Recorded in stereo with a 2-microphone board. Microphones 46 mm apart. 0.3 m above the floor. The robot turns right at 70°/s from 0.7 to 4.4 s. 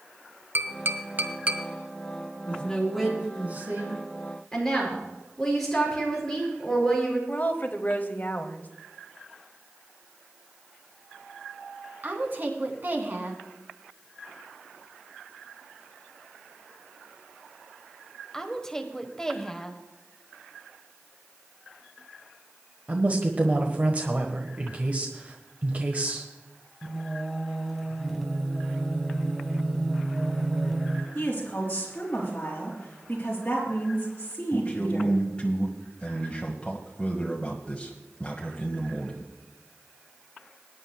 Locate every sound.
0.6 s tapping: 50° right (ahead or behind), 1.3 m; by 1.6 s 20° right (ahead or behind), 1.3 m
2.5 s a man speaking: 145° left, 3.5 m; by 4.0 s 105° right, 3.5 m
4.5 s a woman speaking: 10° left (ahead or behind), 5.5 m
7.3 s a woman speaking: 40° left (ahead or behind), 1.2 m
12.0 s a woman speaking: 45° right (ahead or behind), 3 m
18.3 s a woman speaking: 15° left (ahead or behind), 1.3 m
22.9 s a woman speaking: 30° right (ahead or behind), 1.3 m
26.8 s singing: 5° right (ahead or behind), 3 m
31.1 s a woman speaking: 40° left (ahead or behind), 5 m
34.5 s a man speaking: 20° left (ahead or behind), 1.3 m